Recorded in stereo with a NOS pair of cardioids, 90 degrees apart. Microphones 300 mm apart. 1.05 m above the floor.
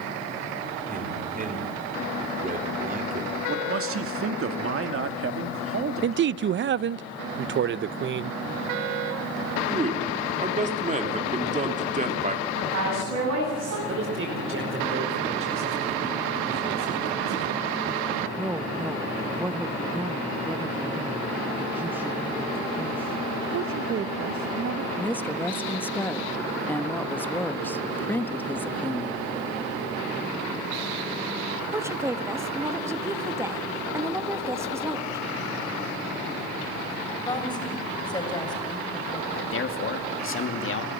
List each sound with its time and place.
0.9 s a man speaking: 30° right, 4 m
3.5 s a man speaking: 50° right, 2.5 m
6.0 s a man speaking: 40° right, 0.5 m
9.7 s a man speaking: 25° right, 3 m
12.6 s a woman speaking: 60° right, 8.5 m
13.9 s a man speaking: 45° right, 4.5 m
18.4 s a woman speaking: 5° right, 0.7 m
23.5 s a woman speaking: 50° right, 0.9 m
25.0 s a woman speaking: 5° left, 1.3 m
31.7 s a woman speaking: 10° right, 1.8 m
37.2 s a woman speaking: 15° left, 7 m
39.3 s a man speaking: 45° left, 2.5 m